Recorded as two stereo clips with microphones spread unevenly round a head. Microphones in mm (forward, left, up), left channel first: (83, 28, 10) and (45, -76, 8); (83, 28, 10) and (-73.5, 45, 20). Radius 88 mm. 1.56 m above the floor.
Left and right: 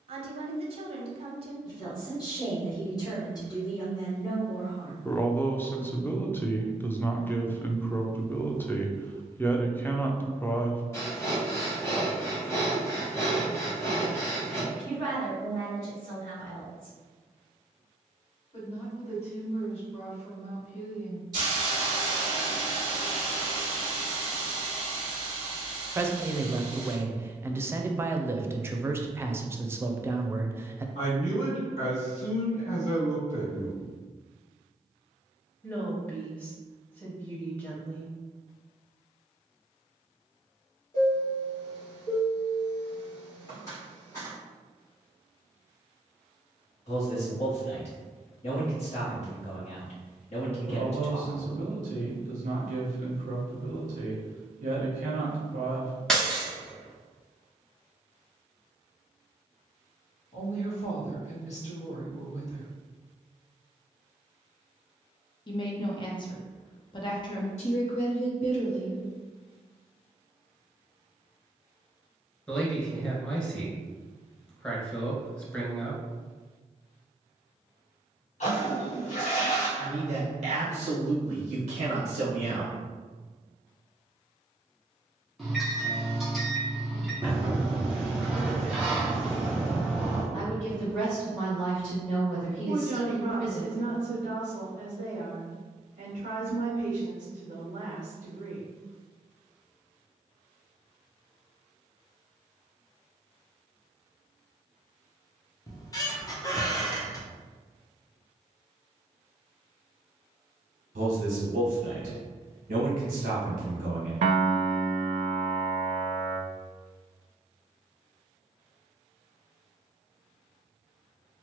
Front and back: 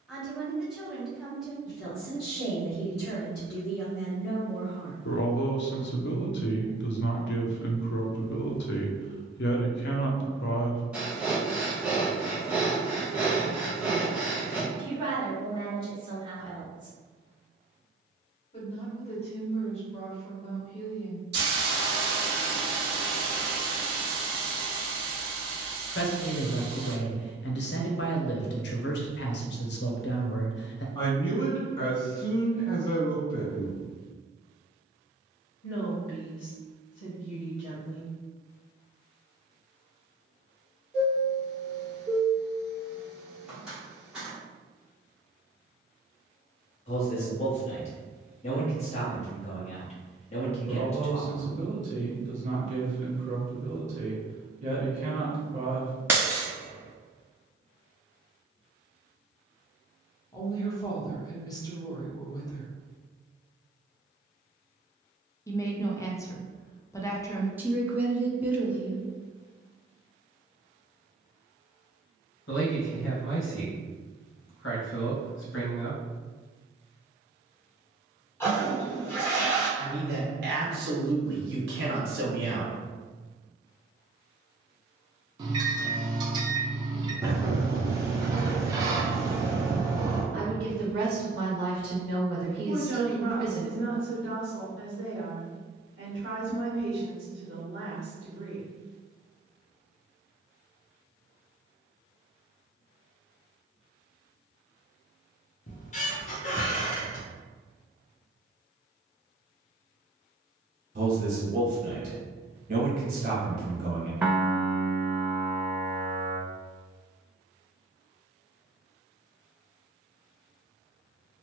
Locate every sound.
0.1 s a woman speaking: 100° right, 0.7 m
1.6 s a woman speaking: 15° left, 1.1 m
5.0 s a man speaking: 5° right, 0.6 m
10.9 s breathing: 105° left, 0.8 m
14.7 s a woman speaking: 120° left, 1.0 m
18.5 s a woman speaking: 45° left, 1.6 m
21.3 s a hiss: 175° right, 1.2 m
25.9 s a man speaking: 40° right, 0.5 m
30.9 s a man speaking: 55° left, 1.8 m
35.6 s a woman speaking: 5° right, 1.0 m
40.9 s a chime: 100° left, 1.3 m
46.9 s a man speaking: 45° left, 1.1 m
50.7 s a man speaking: 135° right, 0.8 m
56.1 s breaking glass: 145° left, 0.9 m
60.3 s a woman speaking: 60° left, 1.1 m
65.5 s a woman speaking: 60° left, 0.5 m
67.6 s a woman speaking: 95° left, 0.7 m
72.5 s a man speaking: 5° right, 1.5 m
78.4 s a toilet flushing: 70° left, 1.1 m
79.8 s a man speaking: 155° right, 1.1 m
85.4 s a microwave: 155° left, 0.5 m
87.2 s a sliding door: straight behind, 0.5 m
90.3 s a woman speaking: 150° left, 1.2 m
92.7 s a woman speaking: 155° right, 0.9 m
105.7 s a squeak: 20° left, 0.7 m
111.0 s a man speaking: 135° right, 1.1 m
114.2 s a piano: 105° right, 0.5 m